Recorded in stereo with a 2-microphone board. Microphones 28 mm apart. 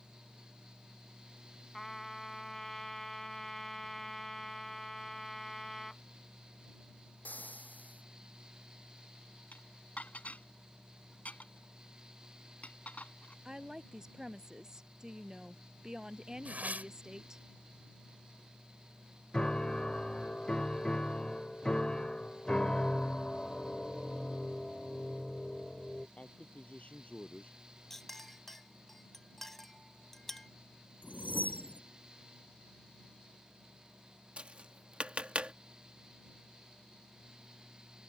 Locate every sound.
1.7 s a trumpet: 5° left (ahead or behind)
7.2 s frying: 90° left
9.5 s dishes clattering: 55° left (ahead or behind)
13.4 s a woman speaking: 25° right (ahead or behind)
16.4 s tearing paper: 70° right (ahead or behind)
19.3 s a piano: 25° left (ahead or behind)
26.2 s a man speaking: 55° left (ahead or behind)
27.9 s a clink: 5° left (ahead or behind)
31.0 s a whoosh: 70° left (ahead or behind)
34.4 s tapping: 50° right (ahead or behind)